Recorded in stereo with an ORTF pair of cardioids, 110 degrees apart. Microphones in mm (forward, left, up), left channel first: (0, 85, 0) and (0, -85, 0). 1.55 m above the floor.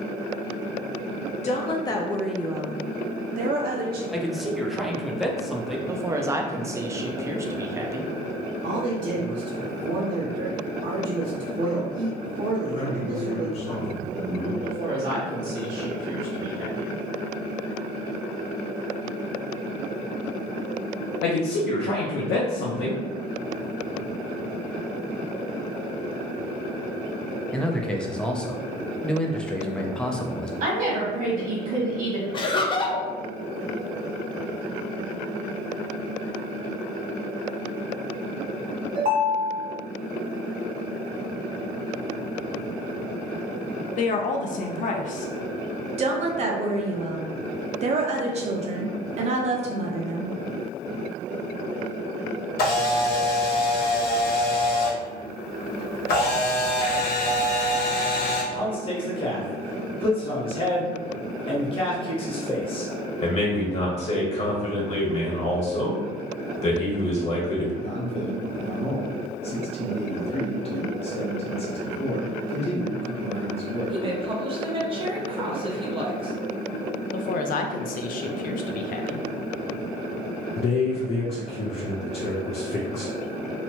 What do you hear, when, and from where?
1.4 s a woman speaking: 40° left, 0.8 m; by 4.0 s 65° right, 1.2 m
4.1 s a man speaking: straight ahead, 0.6 m
5.9 s a woman speaking: 15° right, 0.5 m
8.6 s a man speaking: 55° right, 0.9 m
12.7 s a man speaking: 40° left, 1.3 m
14.6 s a woman speaking: 55° right, 0.9 m
21.2 s a man speaking: 70° left, 0.7 m
27.5 s a man speaking: 5° left, 0.5 m
30.6 s a woman speaking: 60° right, 1.5 m
32.3 s laughter: 30° left, 0.7 m
39.0 s a ringtone: 55° right, 1.5 m
44.0 s a woman speaking: 50° left, 0.6 m
46.0 s a woman speaking: 40° right, 0.8 m
52.6 s a camera shutter: 60° left, 1.1 m
58.5 s a man speaking: 35° left, 1.2 m
63.2 s a man speaking: 40° left, 1.4 m
67.8 s a man speaking: 35° left, 1.0 m
73.9 s a woman speaking: 30° right, 1.0 m
77.1 s a woman speaking: 55° left, 0.5 m
80.6 s a man speaking: 40° left, 0.5 m